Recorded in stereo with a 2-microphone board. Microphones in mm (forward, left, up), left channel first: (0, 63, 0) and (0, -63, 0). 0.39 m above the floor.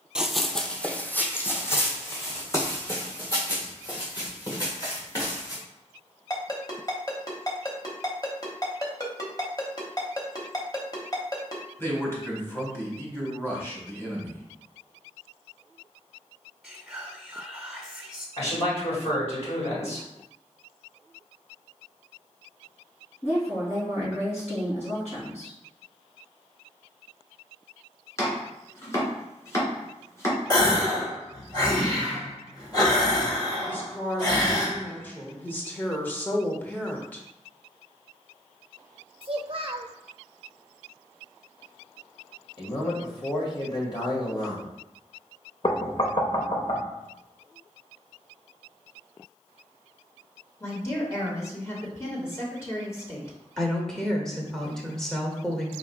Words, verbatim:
They were to confront the eager rush of the enemy. I should like to refer to two events. Therefore, they were in great esteem as watchers. His cry was unnatural, his terror so apparent. A moment before, he had been dying alone. My dear Aramis, you have the pen of the Secretary of State. I don't care, said Fogg to himself, holding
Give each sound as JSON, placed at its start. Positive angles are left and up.
{"t": 0.1, "sound": "running footsteps", "side_deg": -5, "distance_m": 0.6}
{"t": 6.3, "sound": "a ringtone", "side_deg": 30, "distance_m": 1.1}
{"t": 11.8, "sound": "a man speaking", "side_deg": 20, "distance_m": 1.9}
{"t": 16.6, "sound": "whispering", "side_deg": 0, "distance_m": 0.9}
{"t": 18.4, "sound": "a man speaking", "side_deg": 60, "distance_m": 2.5}
{"t": 23.2, "sound": "a woman speaking", "side_deg": 65, "distance_m": 2.5}
{"t": 28.2, "sound": "chopping", "side_deg": 25, "distance_m": 2.0}
{"t": 30.5, "sound": "a gasp", "side_deg": 30, "distance_m": 1.4}
{"t": 33.7, "sound": "a woman speaking", "side_deg": 15, "distance_m": 1.0}
{"t": 39.2, "sound": "a child speaking", "side_deg": -45, "distance_m": 0.6}
{"t": 42.6, "sound": "a man speaking", "side_deg": 35, "distance_m": 1.8}
{"t": 45.6, "sound": "knocking", "side_deg": 40, "distance_m": 0.8}
{"t": 50.6, "sound": "a woman speaking", "side_deg": 20, "distance_m": 1.6}
{"t": 53.6, "sound": "a woman speaking", "side_deg": 5, "distance_m": 1.0}